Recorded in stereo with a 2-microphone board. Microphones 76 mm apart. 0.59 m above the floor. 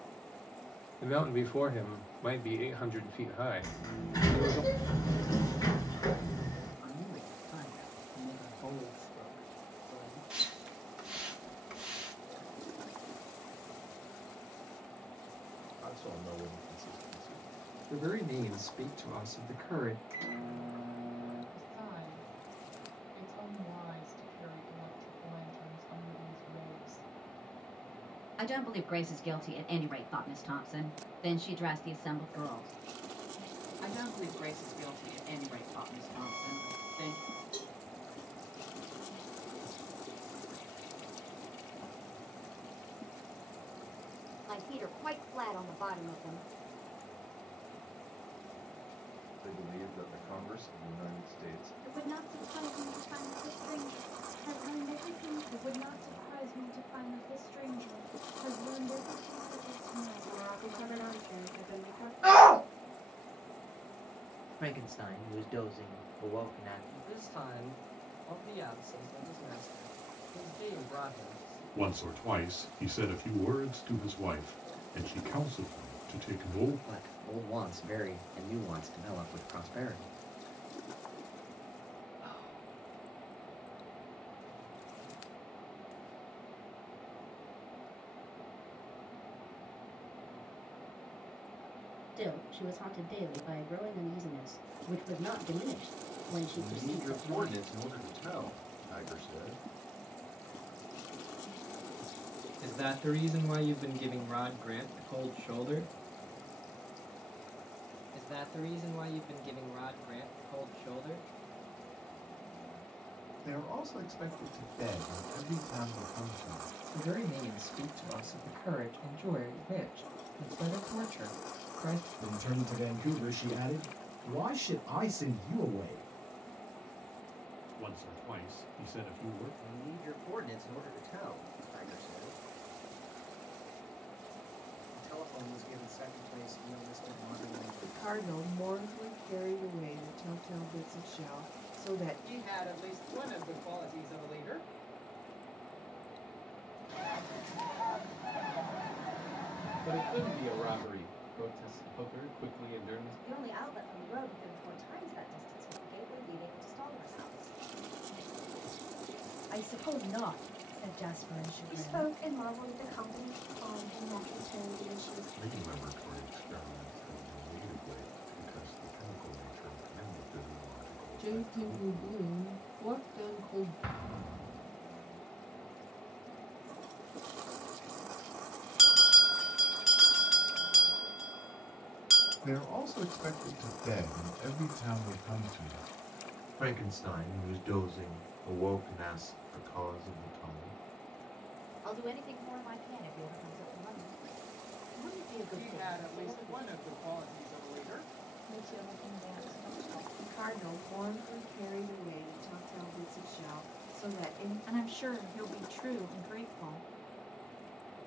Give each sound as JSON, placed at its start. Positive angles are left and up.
{"t": 1.0, "sound": "a man speaking", "side_deg": 20, "distance_m": 0.8}
{"t": 3.6, "sound": "a sliding door", "side_deg": 60, "distance_m": 1.2}
{"t": 6.8, "sound": "a man speaking", "side_deg": 30, "distance_m": 0.8}
{"t": 10.3, "sound": "a splash", "side_deg": -10, "distance_m": 0.6}
{"t": 15.8, "sound": "a man speaking", "side_deg": 0, "distance_m": 0.9}
{"t": 17.9, "sound": "a man speaking", "side_deg": -30, "distance_m": 1.6}
{"t": 20.1, "sound": "a microwave", "side_deg": -30, "distance_m": 0.7}
{"t": 21.5, "sound": "a woman speaking", "side_deg": -50, "distance_m": 1.4}
{"t": 28.4, "sound": "a woman speaking", "side_deg": 5, "distance_m": 0.9}
{"t": 33.8, "sound": "a woman speaking", "side_deg": -35, "distance_m": 1.5}
{"t": 36.1, "sound": "a violin", "side_deg": -20, "distance_m": 1.5}
{"t": 37.5, "sound": "a cowbell", "side_deg": -15, "distance_m": 1.1}
{"t": 44.5, "sound": "a woman speaking", "side_deg": 5, "distance_m": 0.7}
{"t": 49.4, "sound": "a man speaking", "side_deg": -20, "distance_m": 1.0}
{"t": 51.8, "sound": "a woman speaking", "side_deg": -20, "distance_m": 1.6}
{"t": 55.5, "sound": "a woman speaking", "side_deg": -35, "distance_m": 1.1}
{"t": 60.2, "sound": "a woman speaking", "side_deg": 40, "distance_m": 1.4}
{"t": 62.2, "sound": "a shout", "side_deg": -15, "distance_m": 1.0}
{"t": 64.6, "sound": "a man speaking", "side_deg": 10, "distance_m": 0.8}
{"t": 66.9, "sound": "a man speaking", "side_deg": 20, "distance_m": 0.9}
{"t": 71.8, "sound": "a man speaking", "side_deg": -20, "distance_m": 1.1}
{"t": 76.9, "sound": "a man speaking", "side_deg": -5, "distance_m": 0.7}
{"t": 82.2, "sound": "whispering", "side_deg": -30, "distance_m": 0.7}
{"t": 92.2, "sound": "a woman speaking", "side_deg": -10, "distance_m": 1.7}
{"t": 96.5, "sound": "a man speaking", "side_deg": -5, "distance_m": 0.9}
{"t": 102.6, "sound": "a man speaking", "side_deg": -15, "distance_m": 0.8}
{"t": 108.1, "sound": "a man speaking", "side_deg": 0, "distance_m": 0.6}
{"t": 113.4, "sound": "a man speaking", "side_deg": 0, "distance_m": 1.4}
{"t": 116.9, "sound": "a man speaking", "side_deg": -20, "distance_m": 1.0}
{"t": 122.2, "sound": "a man speaking", "side_deg": -45, "distance_m": 1.1}
{"t": 127.8, "sound": "a man speaking", "side_deg": -25, "distance_m": 0.7}
{"t": 129.6, "sound": "a man speaking", "side_deg": 35, "distance_m": 1.4}
{"t": 134.9, "sound": "a man speaking", "side_deg": -45, "distance_m": 1.1}
{"t": 137.8, "sound": "a woman speaking", "side_deg": 0, "distance_m": 0.7}
{"t": 142.2, "sound": "a woman speaking", "side_deg": 15, "distance_m": 1.0}
{"t": 146.9, "sound": "a bird", "side_deg": 15, "distance_m": 1.1}
{"t": 149.8, "sound": "a man speaking", "side_deg": -30, "distance_m": 1.3}
{"t": 153.2, "sound": "a woman speaking", "side_deg": -55, "distance_m": 1.2}
{"t": 159.5, "sound": "a woman speaking", "side_deg": 25, "distance_m": 0.6}
{"t": 161.7, "sound": "a woman speaking", "side_deg": 30, "distance_m": 1.3}
{"t": 165.4, "sound": "a man speaking", "side_deg": 25, "distance_m": 1.2}
{"t": 171.2, "sound": "a woman speaking", "side_deg": -5, "distance_m": 0.6}
{"t": 173.8, "sound": "an explosion", "side_deg": -10, "distance_m": 0.9}
{"t": 178.8, "sound": "a bell", "side_deg": -5, "distance_m": 0.8}
{"t": 182.4, "sound": "a man speaking", "side_deg": 10, "distance_m": 1.1}
{"t": 186.6, "sound": "a man speaking", "side_deg": -5, "distance_m": 1.6}
{"t": 191.8, "sound": "a woman speaking", "side_deg": 0, "distance_m": 0.9}
{"t": 195.6, "sound": "a woman speaking", "side_deg": -40, "distance_m": 1.0}
{"t": 198.5, "sound": "a woman speaking", "side_deg": -5, "distance_m": 1.2}
{"t": 200.2, "sound": "a woman speaking", "side_deg": 30, "distance_m": 1.4}
{"t": 204.7, "sound": "a woman speaking", "side_deg": 0, "distance_m": 0.6}